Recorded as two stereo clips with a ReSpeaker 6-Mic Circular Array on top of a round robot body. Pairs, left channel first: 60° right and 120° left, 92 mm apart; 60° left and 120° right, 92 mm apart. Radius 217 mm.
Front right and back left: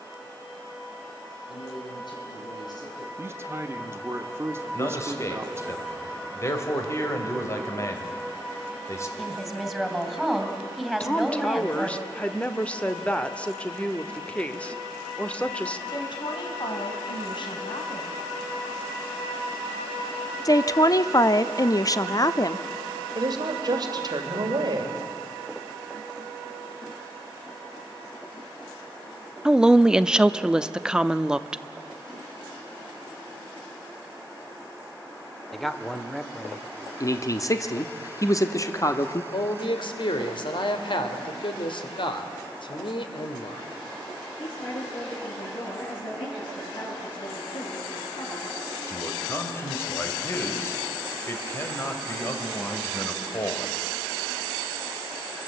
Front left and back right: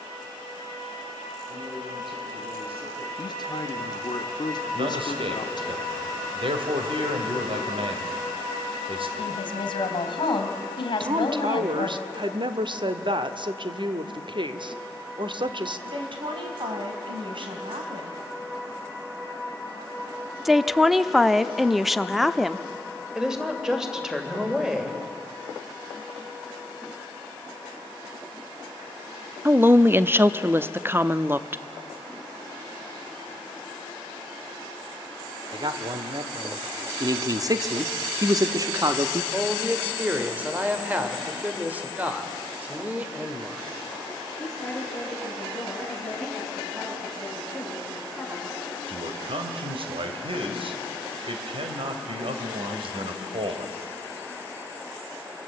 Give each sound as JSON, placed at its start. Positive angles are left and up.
{"t": 1.5, "sound": "a man speaking", "azimuth_deg": -90, "distance_m": 6.5}
{"t": 3.2, "sound": "a man speaking", "azimuth_deg": 65, "distance_m": 1.5}
{"t": 4.7, "sound": "a man speaking", "azimuth_deg": -120, "distance_m": 3.0}
{"t": 9.2, "sound": "a woman speaking", "azimuth_deg": 30, "distance_m": 2.5}
{"t": 11.0, "sound": "a woman speaking", "azimuth_deg": -135, "distance_m": 1.5}
{"t": 15.9, "sound": "a woman speaking", "azimuth_deg": -95, "distance_m": 3.5}
{"t": 20.4, "sound": "a woman speaking", "azimuth_deg": -30, "distance_m": 1.1}
{"t": 23.1, "sound": "a woman speaking", "azimuth_deg": 155, "distance_m": 3.0}
{"t": 29.4, "sound": "a woman speaking", "azimuth_deg": -165, "distance_m": 0.9}
{"t": 35.5, "sound": "a man speaking", "azimuth_deg": -150, "distance_m": 1.5}
{"t": 37.0, "sound": "a man speaking", "azimuth_deg": -95, "distance_m": 1.3}
{"t": 39.3, "sound": "a man speaking", "azimuth_deg": -50, "distance_m": 2.5}
{"t": 44.4, "sound": "a woman speaking", "azimuth_deg": -35, "distance_m": 6.5}
{"t": 48.9, "sound": "a man speaking", "azimuth_deg": -125, "distance_m": 3.0}